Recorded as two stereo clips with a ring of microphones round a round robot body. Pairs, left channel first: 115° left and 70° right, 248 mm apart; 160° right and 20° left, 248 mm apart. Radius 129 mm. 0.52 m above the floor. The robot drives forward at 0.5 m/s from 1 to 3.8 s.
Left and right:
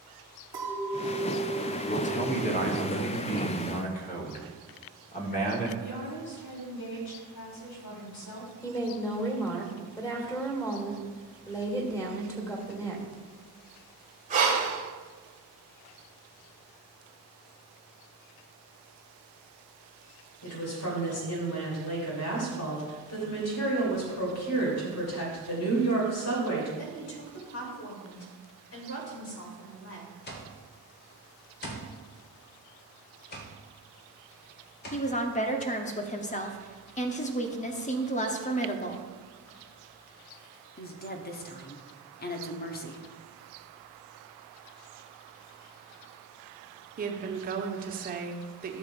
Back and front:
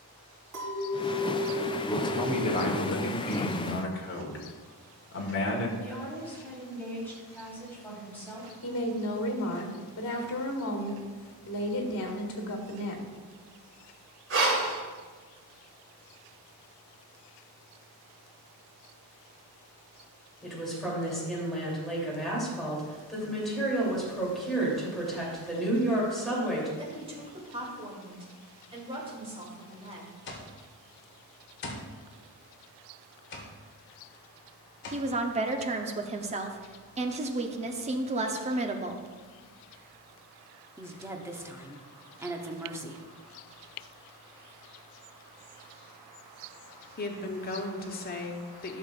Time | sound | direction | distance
0.5 | a clink | 5° left | 3.5 m
1.9 | a man speaking | 135° left | 0.9 m
5.8 | a woman speaking | 120° left | 3.5 m
8.6 | a woman speaking | 170° right | 1.9 m
14.3 | breathing | 10° right | 2.5 m
20.4 | a woman speaking | 115° left | 2.5 m
26.8 | a woman speaking | 90° left | 2.5 m
30.3 | an alarm clock | 160° left | 1.2 m
34.9 | a woman speaking | 70° left | 0.8 m
40.8 | a woman speaking | 95° left | 0.9 m
47.0 | a woman speaking | 115° right | 1.1 m